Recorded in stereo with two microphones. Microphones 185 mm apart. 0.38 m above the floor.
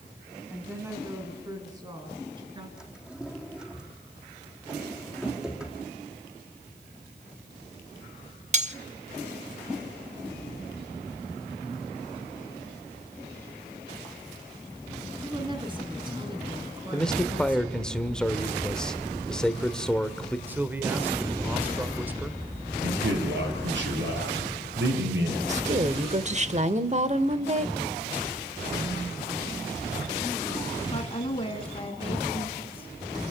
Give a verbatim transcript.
And then I do the fruit as well. The mystic fire consumes our weakness. The sacred sword cleaves. Sylvie asked in an awestruck whisper. Still, you go to Schlangenbad on Monday? I'm unaware that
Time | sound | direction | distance
0.5 | a woman speaking | 10° right (ahead or behind) | 4 m
2.8 | a drawer | 5° right (ahead or behind) | 4 m
8.5 | cutlery clinking | 40° right (ahead or behind) | 0.8 m
15.2 | a woman speaking | 25° right (ahead or behind) | 4 m
16.9 | a man speaking | 5° left (ahead or behind) | 1.2 m
20.5 | a man speaking | 10° right (ahead or behind) | 1.0 m
22.8 | a man speaking | 80° right | 8.5 m
25.5 | a woman speaking | 40° right (ahead or behind) | 1.0 m
30.9 | a woman speaking | 30° left (ahead or behind) | 3 m